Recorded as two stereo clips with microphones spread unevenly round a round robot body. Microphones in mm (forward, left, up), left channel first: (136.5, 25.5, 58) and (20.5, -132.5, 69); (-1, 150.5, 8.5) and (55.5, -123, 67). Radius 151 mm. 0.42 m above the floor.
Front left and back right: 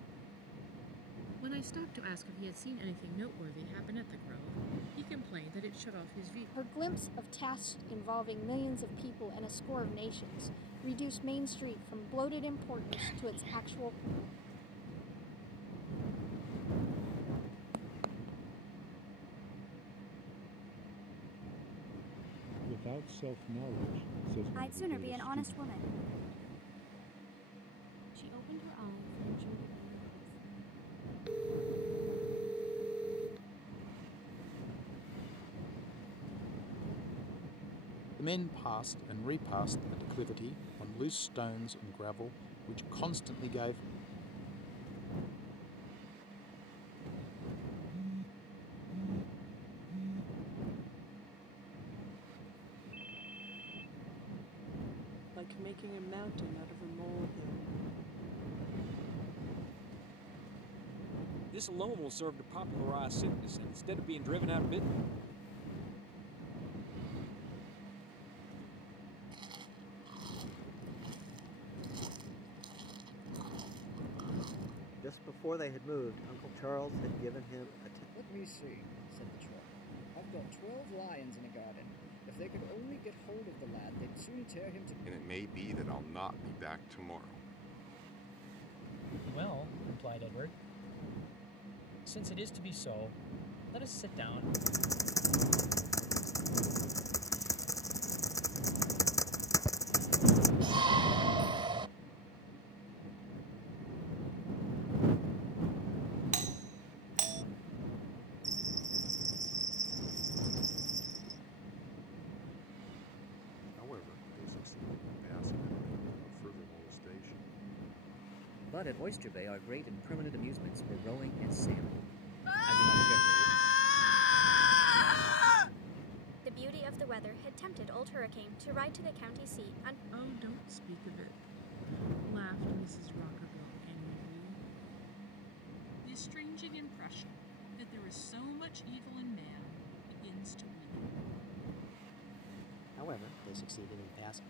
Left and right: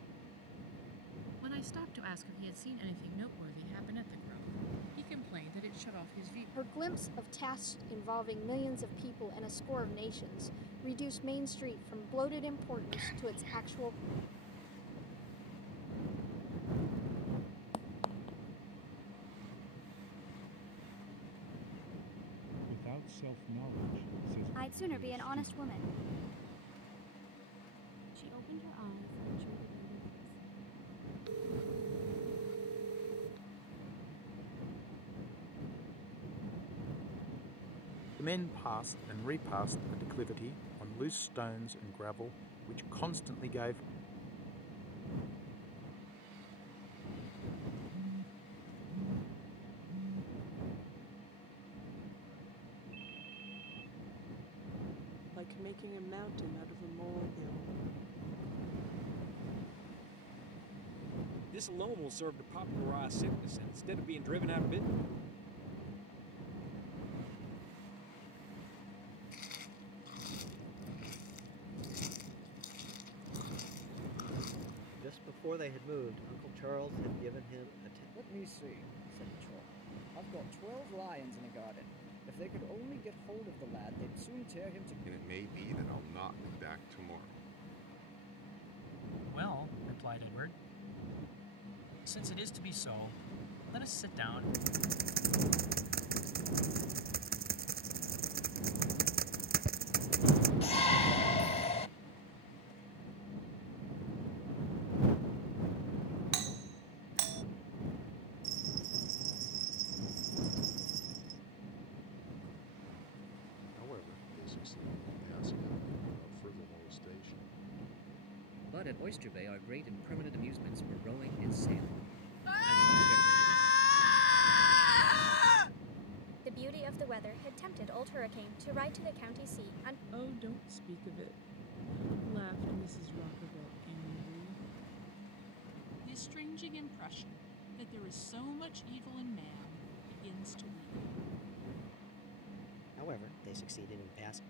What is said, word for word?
When I stopped to ask if he had seen anything noteworthy happen at the Grove, he complained that it shut off his view. Her glimpse of tasks involving millions of people and a score of nations reduced Main Street from bloated importance to its actual... Without self-knowledge, says... I'd sooner be an honest woman. She opened her eyes and enjoyed the The men passed and repassed the declivity on loose stones and gravel, which constantly gave like making a mountain out of a molehill. This alone will serve to popularize sickness, and instead of being driven out of it, just before they had moved, Uncle Charles had given him a... T- Let me see, said the troll. I've got twelve lions in the garden. If they could only get hold of the lad, they'd soon tear him to... And it may be that I'll not be back tomorrow. Well, replied Edward, since it is to be so, let us sit down. But at Oyster Bay, our great and permanent amusements were rowing and sailing. Ah! The beauty of the weather had tempted old Hurricane to ride to the county seat on... Oh, don't speak of it, laughed Missus Rockerbilt angrily. The estranging impression that there is so much evil in man begins to weaken. However, they succeeded in passing...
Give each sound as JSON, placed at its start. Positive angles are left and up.
{"t": 1.4, "sound": "a woman speaking", "azimuth_deg": -85}
{"t": 6.5, "sound": "a woman speaking", "azimuth_deg": 75}
{"t": 12.9, "sound": "whispering", "azimuth_deg": -130}
{"t": 17.7, "sound": "a crack", "azimuth_deg": 175}
{"t": 22.7, "sound": "a man speaking", "azimuth_deg": -65}
{"t": 24.6, "sound": "a woman speaking", "azimuth_deg": 160}
{"t": 28.1, "sound": "a woman speaking", "azimuth_deg": -125}
{"t": 31.3, "sound": "a phone ringing", "azimuth_deg": -40}
{"t": 38.2, "sound": "a man speaking", "azimuth_deg": 50}
{"t": 47.9, "sound": "a phone buzzing", "azimuth_deg": -70}
{"t": 52.9, "sound": "a ringtone", "azimuth_deg": -45}
{"t": 55.4, "sound": "a woman speaking", "azimuth_deg": -165}
{"t": 61.5, "sound": "a man speaking", "azimuth_deg": -130}
{"t": 69.3, "sound": "chewing", "azimuth_deg": 160}
{"t": 75.0, "sound": "a man speaking", "azimuth_deg": -15}
{"t": 78.2, "sound": "a man speaking", "azimuth_deg": 5}
{"t": 85.0, "sound": "a man speaking", "azimuth_deg": -30}
{"t": 89.3, "sound": "a man speaking", "azimuth_deg": 115}
{"t": 94.5, "sound": "typing on a keyboard", "azimuth_deg": -20}
{"t": 100.6, "sound": "a shout", "azimuth_deg": 165}
{"t": 106.3, "sound": "a doorbell", "azimuth_deg": -120}
{"t": 108.4, "sound": "a bell", "azimuth_deg": -75}
{"t": 113.8, "sound": "a man speaking", "azimuth_deg": 115}
{"t": 118.7, "sound": "a man speaking", "azimuth_deg": -20}
{"t": 122.5, "sound": "a shout", "azimuth_deg": 55}
{"t": 126.5, "sound": "a woman speaking", "azimuth_deg": -140}
{"t": 130.1, "sound": "a woman speaking", "azimuth_deg": -150}
{"t": 136.0, "sound": "a woman speaking", "azimuth_deg": 35}
{"t": 143.0, "sound": "a man speaking", "azimuth_deg": 95}